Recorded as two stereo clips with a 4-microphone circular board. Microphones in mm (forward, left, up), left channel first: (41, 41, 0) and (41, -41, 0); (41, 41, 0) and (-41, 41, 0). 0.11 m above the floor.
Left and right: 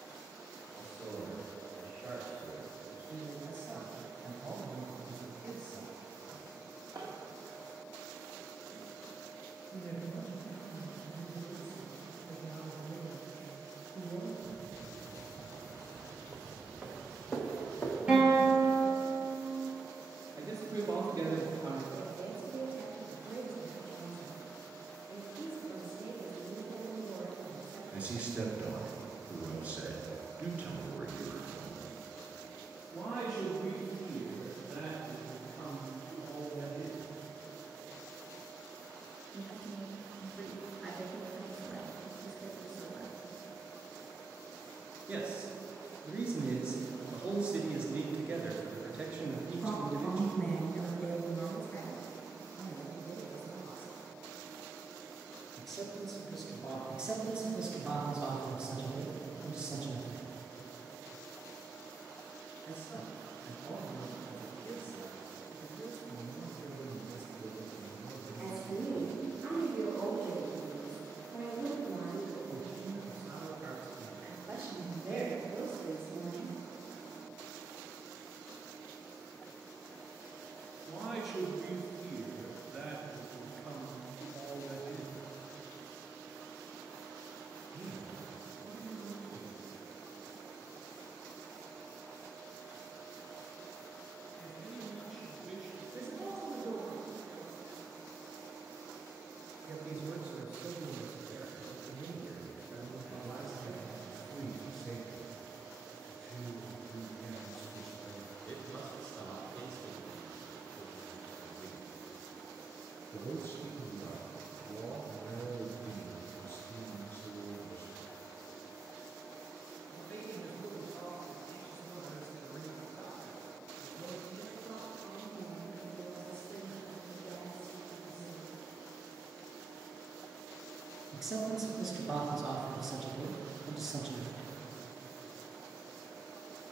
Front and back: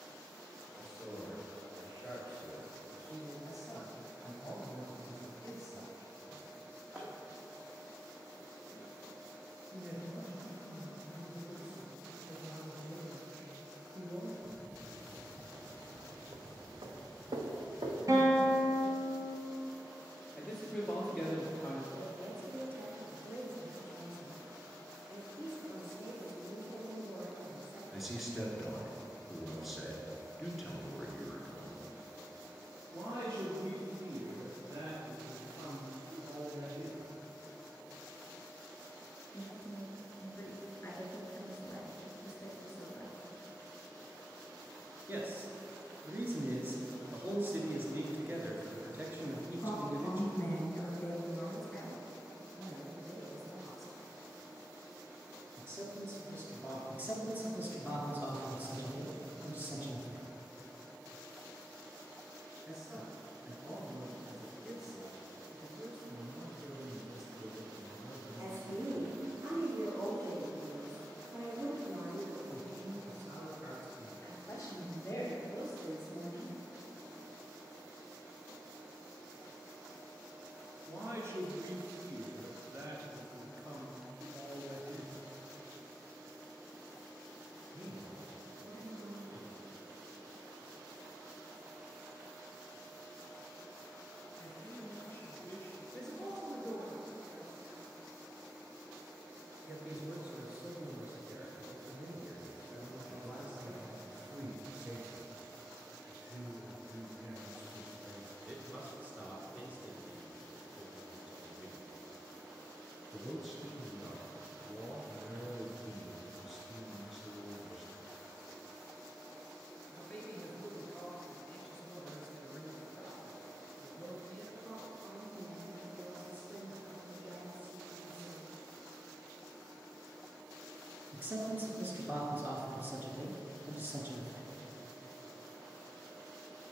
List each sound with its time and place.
0.8 s a man speaking: 85° right, 1.7 m
3.5 s a man speaking: 35° right, 1.7 m
6.5 s a drawer: 110° right, 1.7 m
9.7 s a woman speaking: 120° left, 1.3 m
14.4 s footsteps: 115° right, 1.7 m; by 18.0 s 155° left, 1.4 m
18.1 s a guitar: 160° right, 1.2 m
20.4 s a man speaking: 90° right, 1.6 m
21.9 s a woman speaking: 145° right, 1.6 m
27.9 s a man speaking: 95° right, 1.1 m
32.9 s a man speaking: straight behind, 1.7 m
39.3 s a woman speaking: 5° right, 1.7 m
45.1 s a man speaking: 145° right, 1.2 m
49.6 s a woman speaking: 15° left, 1.2 m
51.2 s a woman speaking: 85° left, 1.4 m
55.6 s a man speaking: 175° left, 1.6 m
56.9 s a man speaking: 150° right, 1.6 m
62.7 s a man speaking: 105° left, 1.7 m
68.4 s a woman speaking: 165° right, 2 m
72.5 s a man speaking: 145° right, 1.9 m
74.2 s a woman speaking: 45° right, 1.3 m
80.9 s a man speaking: 175° right, 1.2 m
87.7 s a man speaking: 140° right, 1.5 m
94.4 s a man speaking: 5° right, 1.2 m
95.9 s a woman speaking: 80° right, 1.9 m
99.7 s a man speaking: 135° right, 1.4 m
103.1 s a man speaking: 170° left, 1.6 m
108.5 s a man speaking: 140° left, 1.2 m
113.1 s a man speaking: 100° left, 1.6 m
119.9 s a man speaking: 70° left, 1.2 m
124.6 s a woman speaking: 140° left, 1.1 m
131.1 s a man speaking: 170° right, 1.2 m